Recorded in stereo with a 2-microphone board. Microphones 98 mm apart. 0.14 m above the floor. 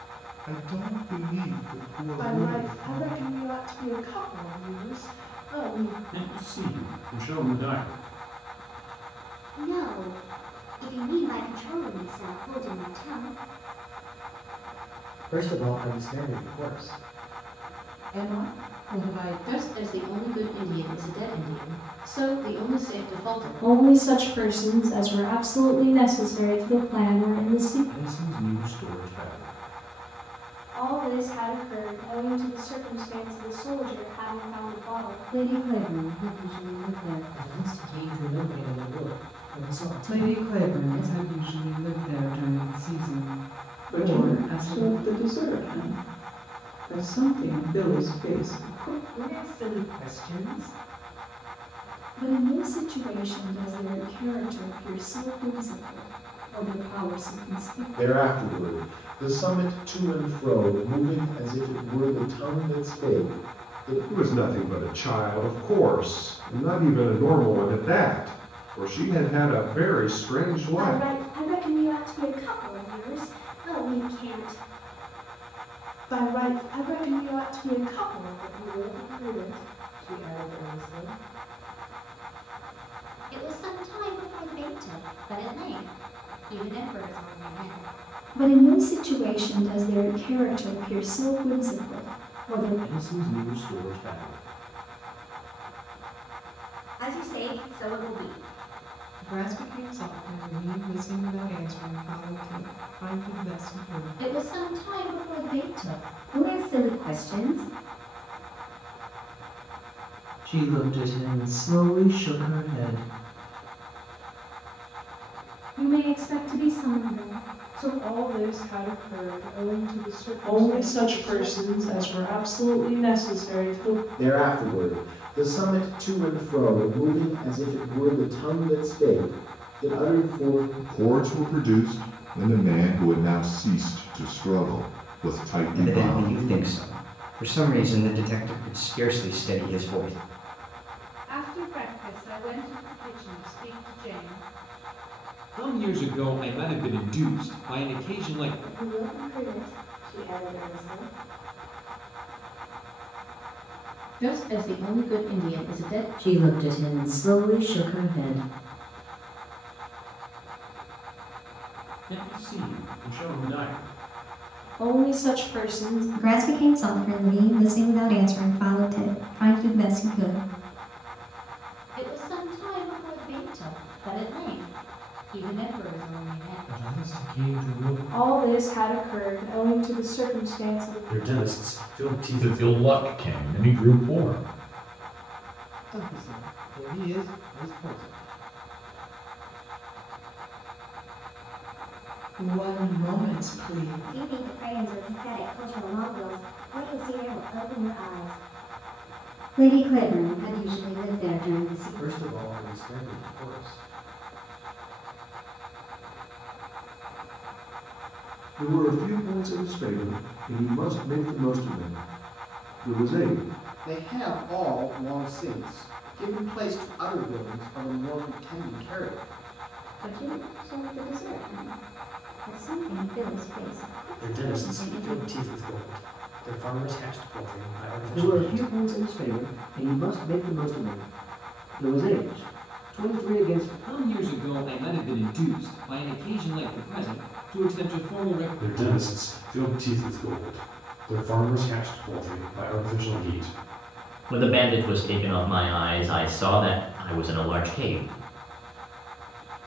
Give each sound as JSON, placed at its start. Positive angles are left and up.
{"t": 0.5, "sound": "a man speaking", "side_deg": -20, "distance_m": 1.1}
{"t": 2.2, "sound": "a woman speaking", "side_deg": 35, "distance_m": 1.4}
{"t": 6.1, "sound": "a man speaking", "side_deg": -35, "distance_m": 1.4}
{"t": 9.6, "sound": "a woman speaking", "side_deg": -30, "distance_m": 1.6}
{"t": 15.3, "sound": "a man speaking", "side_deg": 40, "distance_m": 1.9}
{"t": 18.1, "sound": "a woman speaking", "side_deg": -20, "distance_m": 1.0}
{"t": 19.5, "sound": "a woman speaking", "side_deg": -45, "distance_m": 1.5}
{"t": 23.6, "sound": "a woman speaking", "side_deg": -35, "distance_m": 2.5}
{"t": 27.9, "sound": "a man speaking", "side_deg": 30, "distance_m": 1.1}
{"t": 30.7, "sound": "a woman speaking", "side_deg": -20, "distance_m": 1.7}
{"t": 35.3, "sound": "a woman speaking", "side_deg": -55, "distance_m": 2.5}
{"t": 37.3, "sound": "a man speaking", "side_deg": -40, "distance_m": 2.5}
{"t": 40.1, "sound": "a woman speaking", "side_deg": -20, "distance_m": 1.2}
{"t": 43.9, "sound": "a woman speaking", "side_deg": 40, "distance_m": 1.7}
{"t": 49.1, "sound": "a woman speaking", "side_deg": -15, "distance_m": 2.5}
{"t": 52.2, "sound": "a woman speaking", "side_deg": -10, "distance_m": 1.9}
{"t": 58.0, "sound": "a man speaking", "side_deg": -25, "distance_m": 2.5}
{"t": 64.1, "sound": "a man speaking", "side_deg": 10, "distance_m": 1.7}
{"t": 70.8, "sound": "a woman speaking", "side_deg": -10, "distance_m": 2.5}
{"t": 76.1, "sound": "a woman speaking", "side_deg": 30, "distance_m": 1.2}
{"t": 78.4, "sound": "a woman speaking", "side_deg": -50, "distance_m": 2.5}
{"t": 83.3, "sound": "a woman speaking", "side_deg": -10, "distance_m": 1.3}
{"t": 88.3, "sound": "a woman speaking", "side_deg": 5, "distance_m": 1.5}
{"t": 92.8, "sound": "a man speaking", "side_deg": 15, "distance_m": 1.2}
{"t": 97.0, "sound": "a woman speaking", "side_deg": 35, "distance_m": 1.5}
{"t": 99.2, "sound": "a woman speaking", "side_deg": 0, "distance_m": 1.0}
{"t": 104.2, "sound": "a woman speaking", "side_deg": -50, "distance_m": 2.0}
{"t": 106.3, "sound": "a woman speaking", "side_deg": -50, "distance_m": 2.0}
{"t": 110.5, "sound": "a woman speaking", "side_deg": -20, "distance_m": 1.4}
{"t": 115.8, "sound": "a woman speaking", "side_deg": -25, "distance_m": 1.8}
{"t": 118.0, "sound": "a woman speaking", "side_deg": -10, "distance_m": 2.5}
{"t": 120.5, "sound": "a woman speaking", "side_deg": 5, "distance_m": 1.9}
{"t": 124.2, "sound": "a man speaking", "side_deg": -40, "distance_m": 2.5}
{"t": 130.8, "sound": "a man speaking", "side_deg": -50, "distance_m": 2.0}
{"t": 135.8, "sound": "a man speaking", "side_deg": -20, "distance_m": 1.1}
{"t": 141.3, "sound": "a woman speaking", "side_deg": -20, "distance_m": 1.2}
{"t": 145.6, "sound": "a man speaking", "side_deg": 0, "distance_m": 1.0}
{"t": 148.6, "sound": "a woman speaking", "side_deg": 50, "distance_m": 1.7}
{"t": 154.2, "sound": "a woman speaking", "side_deg": 10, "distance_m": 1.9}
{"t": 156.2, "sound": "a woman speaking", "side_deg": 25, "distance_m": 1.7}
{"t": 162.1, "sound": "a man speaking", "side_deg": 50, "distance_m": 1.5}
{"t": 164.8, "sound": "a woman speaking", "side_deg": 5, "distance_m": 1.5}
{"t": 166.2, "sound": "a woman speaking", "side_deg": 0, "distance_m": 1.1}
{"t": 172.0, "sound": "a woman speaking", "side_deg": 0, "distance_m": 1.2}
{"t": 176.7, "sound": "a man speaking", "side_deg": 15, "distance_m": 2.0}
{"t": 178.1, "sound": "a woman speaking", "side_deg": 30, "distance_m": 1.5}
{"t": 181.1, "sound": "a man speaking", "side_deg": -20, "distance_m": 1.6}
{"t": 182.4, "sound": "a man speaking", "side_deg": -5, "distance_m": 2.0}
{"t": 185.9, "sound": "a man speaking", "side_deg": -10, "distance_m": 2.5}
{"t": 192.4, "sound": "a woman speaking", "side_deg": -35, "distance_m": 2.0}
{"t": 194.1, "sound": "a woman speaking", "side_deg": 20, "distance_m": 1.2}
{"t": 199.6, "sound": "a woman speaking", "side_deg": 5, "distance_m": 1.5}
{"t": 202.0, "sound": "a man speaking", "side_deg": -50, "distance_m": 2.5}
{"t": 208.6, "sound": "a man speaking", "side_deg": -40, "distance_m": 1.3}
{"t": 213.8, "sound": "a man speaking", "side_deg": 5, "distance_m": 1.5}
{"t": 220.0, "sound": "a woman speaking", "side_deg": -20, "distance_m": 1.3}
{"t": 224.2, "sound": "a man speaking", "side_deg": 5, "distance_m": 1.4}
{"t": 228.1, "sound": "a man speaking", "side_deg": 15, "distance_m": 1.2}
{"t": 233.9, "sound": "a man speaking", "side_deg": 10, "distance_m": 1.2}
{"t": 238.6, "sound": "a man speaking", "side_deg": -35, "distance_m": 1.4}
{"t": 244.3, "sound": "a man speaking", "side_deg": -20, "distance_m": 1.2}